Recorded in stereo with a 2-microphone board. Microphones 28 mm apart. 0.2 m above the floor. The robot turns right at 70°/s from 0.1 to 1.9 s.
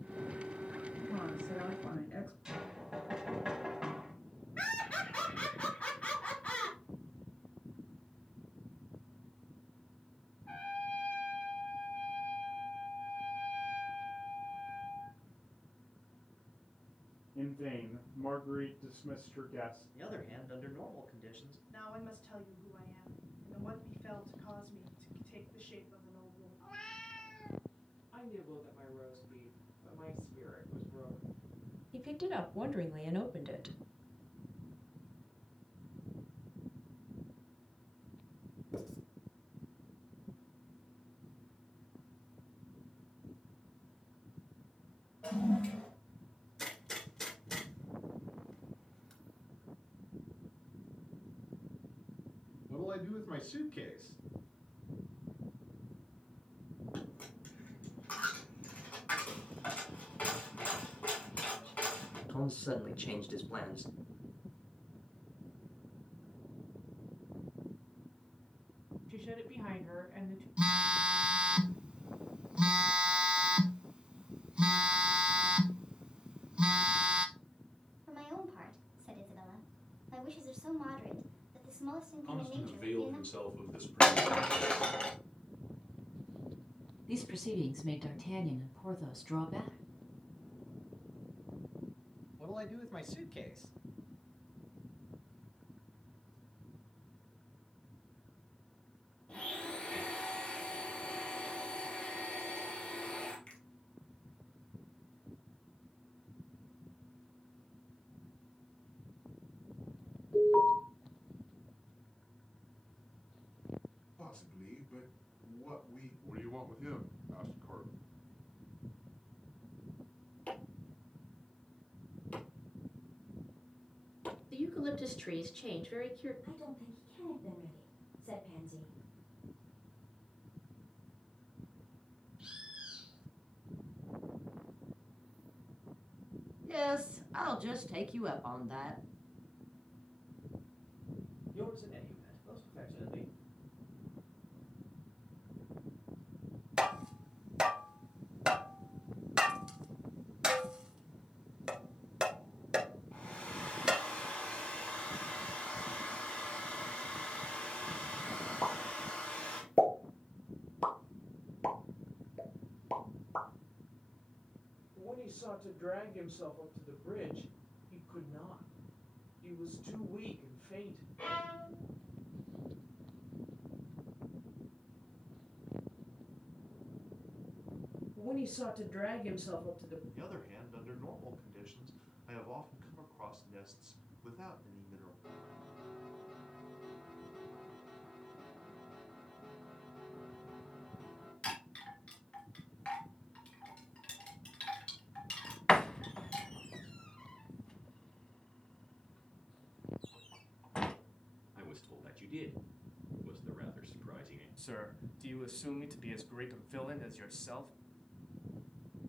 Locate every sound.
1.1 s a woman speaking: 25° left, 5 m; by 2.4 s 80° left, 5 m
2.5 s knocking: 25° right (ahead or behind), 1.3 m
4.6 s laughter: 55° left (ahead or behind), 3.5 m
10.5 s a trumpet: 50° left (ahead or behind), 4 m
17.4 s a man speaking: 75° left (ahead or behind), 5 m
19.9 s a man speaking: 65° left (ahead or behind), 4 m
21.7 s a woman speaking: 55° left (ahead or behind), 3.5 m
26.6 s a cat meowing: 30° left (ahead or behind), 1.0 m
28.1 s a woman speaking: 55° left (ahead or behind), 4.5 m
31.9 s a woman speaking: 20° right (ahead or behind), 1.0 m
38.7 s writing: 5° left (ahead or behind), 2 m
45.2 s a toilet flushing: 50° left (ahead or behind), 3.5 m
46.6 s a gunshot: 20° left (ahead or behind), 2.5 m
52.7 s a man speaking: 50° left (ahead or behind), 3 m
56.9 s a dropped coin: 80° left, 4 m
62.3 s a man speaking: 55° left (ahead or behind), 1.9 m
69.1 s a woman speaking: 5° right (ahead or behind), 2.0 m
70.6 s a phone buzzing: 40° right (ahead or behind), 0.8 m
78.1 s a woman speaking: 30° right (ahead or behind), 1.7 m
82.2 s a man speaking: 65° left (ahead or behind), 4.5 m
84.0 s breaking glass: 45° left (ahead or behind), 1.7 m
87.1 s a woman speaking: 10° left (ahead or behind), 1.3 m
92.4 s a man speaking: 15° left (ahead or behind), 1.0 m
99.3 s a blender: 50° left (ahead or behind), 4 m
103.5 s a finger snap: 45° left (ahead or behind), 3 m
110.3 s an alarm: 55° left (ahead or behind), 3.5 m
114.2 s a man speaking: 45° left (ahead or behind), 4.5 m
116.2 s a man speaking: 25° right (ahead or behind), 1.7 m
120.5 s chopping: 65° left (ahead or behind), 4.5 m
124.5 s a woman speaking: 25° left (ahead or behind), 3 m
126.4 s a woman speaking: 60° left (ahead or behind), 3 m
132.4 s a bird: 40° right (ahead or behind), 2.5 m
136.7 s a woman speaking: 45° right (ahead or behind), 1.4 m
141.5 s a man speaking: 60° left (ahead or behind), 5 m
146.8 s tapping: 30° right (ahead or behind), 1.3 m
153.1 s a hair dryer: 55° left (ahead or behind), 5 m
158.6 s a pop: 45° left (ahead or behind), 1.2 m
164.9 s a woman speaking: 45° left (ahead or behind), 5 m
171.2 s a violin: 75° left (ahead or behind), 4 m
178.2 s a woman speaking: 40° left (ahead or behind), 3.5 m
180.1 s a man speaking: 25° right (ahead or behind), 2.0 m
185.2 s a piano: 5° left (ahead or behind), 2.5 m
191.4 s a chime: 50° left (ahead or behind), 3.5 m
195.7 s a door slam: 30° left (ahead or behind), 0.7 m
201.6 s a man speaking: 50° right (ahead or behind), 2.5 m
204.6 s a man speaking: 25° left (ahead or behind), 1.0 m